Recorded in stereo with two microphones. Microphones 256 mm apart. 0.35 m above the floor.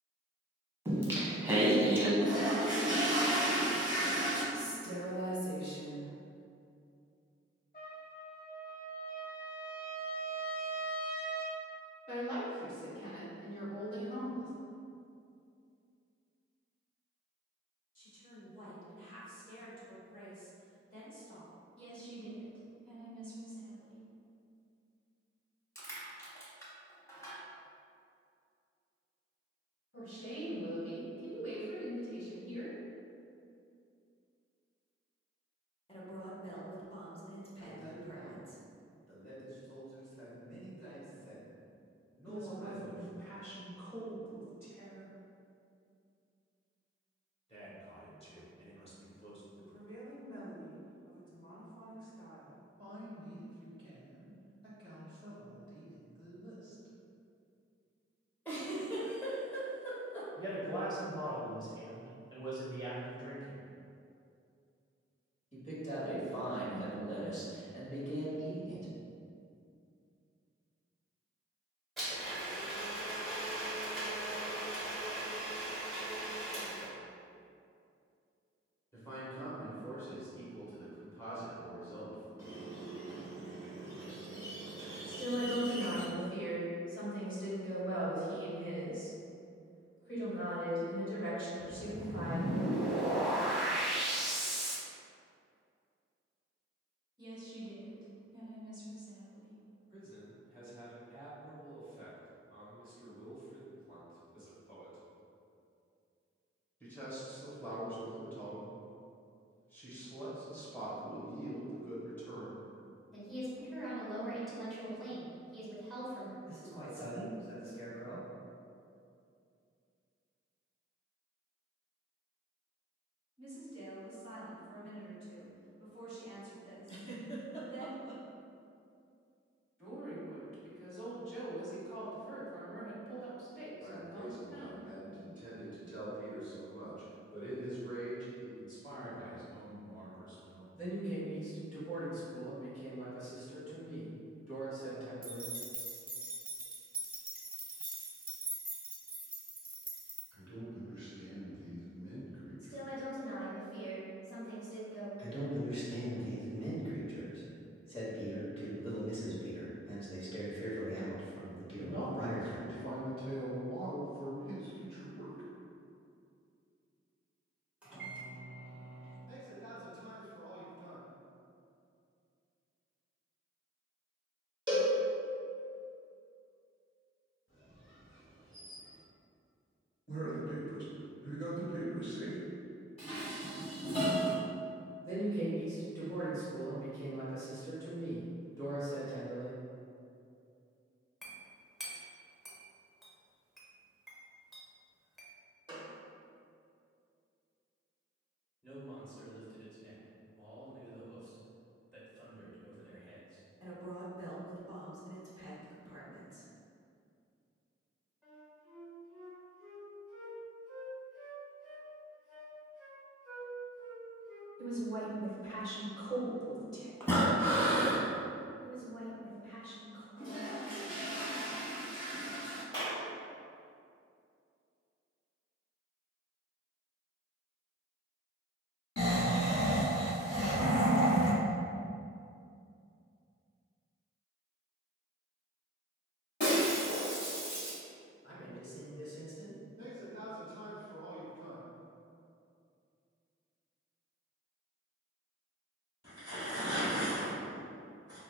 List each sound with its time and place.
0.8 s singing: 10° right (ahead or behind), 0.8 m
2.2 s a toilet flushing: 15° left (ahead or behind), 1.4 m
4.5 s a woman speaking: 60° left (ahead or behind), 1.9 m
7.7 s a trumpet: 35° left (ahead or behind), 0.6 m
12.1 s a woman speaking: 40° left (ahead or behind), 1.9 m
17.9 s a woman speaking: 30° left (ahead or behind), 1.3 m
21.8 s a woman speaking: 5° left (ahead or behind), 0.9 m
25.8 s crushing: 10° left (ahead or behind), 1.0 m
29.9 s a woman speaking: 55° left (ahead or behind), 1.8 m
35.9 s a woman speaking: 20° left (ahead or behind), 0.8 m
37.6 s a man speaking: 5° left (ahead or behind), 1.3 m
42.3 s a woman speaking: 10° left (ahead or behind), 1.9 m
47.5 s a man speaking: 25° left (ahead or behind), 1.1 m
49.6 s a woman speaking: 15° left (ahead or behind), 0.9 m
52.8 s a woman speaking: 20° right (ahead or behind), 1.0 m
58.5 s a giggle: 5° left (ahead or behind), 1.2 m
60.4 s a man speaking: 20° left (ahead or behind), 1.3 m
65.5 s a man speaking: 30° left (ahead or behind), 1.1 m
72.0 s a blender: centre (ahead or behind), 1.2 m
78.9 s a man speaking: 10° left (ahead or behind), 0.9 m
82.4 s a squeak: 10° right (ahead or behind), 0.8 m
85.1 s a woman speaking: 50° left (ahead or behind), 1.6 m
91.6 s a whoosh: centre (ahead or behind), 0.6 m
97.2 s a woman speaking: 15° right (ahead or behind), 0.9 m
99.9 s a man speaking: 35° left (ahead or behind), 1.3 m
106.8 s a man speaking: 5° left (ahead or behind), 1.2 m
113.1 s a woman speaking: centre (ahead or behind), 1.2 m
116.5 s a man speaking: 25° left (ahead or behind), 1.6 m
123.4 s a woman speaking: 50° left (ahead or behind), 1.9 m
126.9 s a giggle: 25° left (ahead or behind), 0.6 m
129.8 s a woman speaking: centre (ahead or behind), 1.6 m
133.7 s a man speaking: 30° left (ahead or behind), 1.2 m
138.6 s a man speaking: 15° left (ahead or behind), 1.3 m
140.8 s a man speaking: 30° left (ahead or behind), 2.0 m
145.2 s keys jangling: 35° right (ahead or behind), 0.6 m
150.3 s a man speaking: 15° right (ahead or behind), 1.7 m
152.6 s a woman speaking: 40° left (ahead or behind), 1.7 m
155.2 s a man speaking: 20° left (ahead or behind), 1.0 m
161.8 s a man speaking: 40° left (ahead or behind), 1.0 m
167.8 s a microwave: 5° right (ahead or behind), 1.0 m
169.3 s a man speaking: 40° left (ahead or behind), 1.7 m
174.7 s a cowbell: 20° right (ahead or behind), 0.8 m
177.5 s a squeak: 50° left (ahead or behind), 0.9 m
180.1 s a man speaking: 45° left (ahead or behind), 1.4 m
183.0 s dishes clattering: 25° left (ahead or behind), 1.3 m
185.0 s a man speaking: 10° left (ahead or behind), 0.9 m
191.2 s a clink: centre (ahead or behind), 0.6 m
195.7 s a gunshot: 20° right (ahead or behind), 0.6 m
198.6 s a man speaking: 5° left (ahead or behind), 1.6 m
203.6 s a woman speaking: 15° right (ahead or behind), 1.1 m
208.2 s a flute: 5° right (ahead or behind), 1.4 m
214.6 s a woman speaking: 15° left (ahead or behind), 1.0 m
217.0 s breathing: 10° left (ahead or behind), 0.6 m
218.6 s a woman speaking: 5° left (ahead or behind), 0.8 m
220.2 s a toilet flushing: 30° left (ahead or behind), 0.8 m
222.7 s a clap: 15° left (ahead or behind), 1.3 m
229.0 s snoring: 55° left (ahead or behind), 1.2 m
236.4 s breaking glass: 45° left (ahead or behind), 1.3 m
238.2 s a man speaking: 55° left (ahead or behind), 1.6 m
239.8 s a man speaking: 35° left (ahead or behind), 1.5 m
246.0 s tearing paper: 40° left (ahead or behind), 1.9 m